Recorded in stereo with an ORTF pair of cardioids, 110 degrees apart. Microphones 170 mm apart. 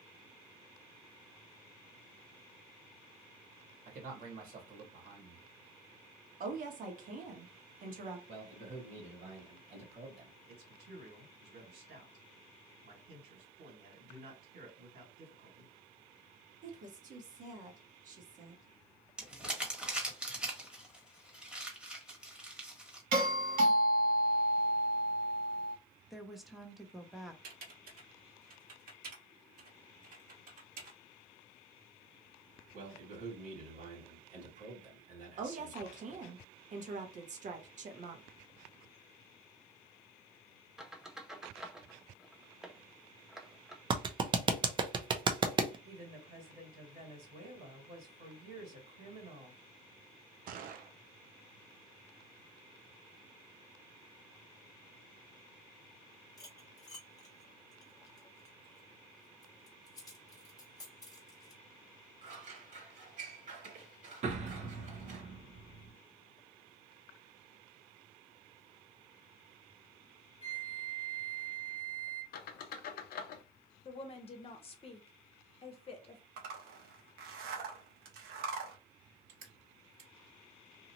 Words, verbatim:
I could not bring myself to look behind me. Oh, yes, I can. Interrupt. Well, it behooved me to divine them and to probe them. Its material is rather stout. My pincers pulling at it do not tear it without difficulty. It was too sad, she said. There was time to go back. Well, it behooved me to divine them and to probe them, and that. Oh yes, I can. Interrupted Striped Chipmunk. Even the president of Venezuela was for years a criminal. The woman did not speak. A fit of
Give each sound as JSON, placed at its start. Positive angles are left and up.
{"t": 3.9, "sound": "a man speaking", "azimuth_deg": -55, "distance_m": 1.9}
{"t": 6.4, "sound": "a woman speaking", "azimuth_deg": -50, "distance_m": 1.4}
{"t": 8.3, "sound": "a man speaking", "azimuth_deg": -45, "distance_m": 1.8}
{"t": 10.5, "sound": "a man speaking", "azimuth_deg": -65, "distance_m": 1.9}
{"t": 16.6, "sound": "a woman speaking", "azimuth_deg": -50, "distance_m": 1.4}
{"t": 19.2, "sound": "crumpling", "azimuth_deg": -5, "distance_m": 1.4}
{"t": 23.1, "sound": "a doorbell", "azimuth_deg": -60, "distance_m": 2.0}
{"t": 26.1, "sound": "a woman speaking", "azimuth_deg": 0, "distance_m": 0.7}
{"t": 27.4, "sound": "typing on a keyboard", "azimuth_deg": -60, "distance_m": 1.6}
{"t": 32.7, "sound": "a man speaking", "azimuth_deg": -50, "distance_m": 1.8}
{"t": 35.4, "sound": "a woman speaking", "azimuth_deg": -45, "distance_m": 1.1}
{"t": 40.8, "sound": "a squeak", "azimuth_deg": -5, "distance_m": 0.6}
{"t": 43.9, "sound": "a clap", "azimuth_deg": -30, "distance_m": 0.6}
{"t": 45.9, "sound": "a woman speaking", "azimuth_deg": -55, "distance_m": 1.9}
{"t": 50.5, "sound": "a gunshot", "azimuth_deg": -55, "distance_m": 0.5}
{"t": 56.4, "sound": "cutlery clinking", "azimuth_deg": 20, "distance_m": 1.2}
{"t": 62.2, "sound": "scissors", "azimuth_deg": -50, "distance_m": 1.8}
{"t": 64.2, "sound": "an explosion", "azimuth_deg": -40, "distance_m": 1.0}
{"t": 70.4, "sound": "a flute", "azimuth_deg": 35, "distance_m": 1.2}
{"t": 72.3, "sound": "a squeak", "azimuth_deg": 65, "distance_m": 0.6}
{"t": 73.8, "sound": "a woman speaking", "azimuth_deg": 35, "distance_m": 0.9}
{"t": 76.4, "sound": "a zipper", "azimuth_deg": -65, "distance_m": 1.1}
{"t": 79.3, "sound": "crushing", "azimuth_deg": -70, "distance_m": 1.8}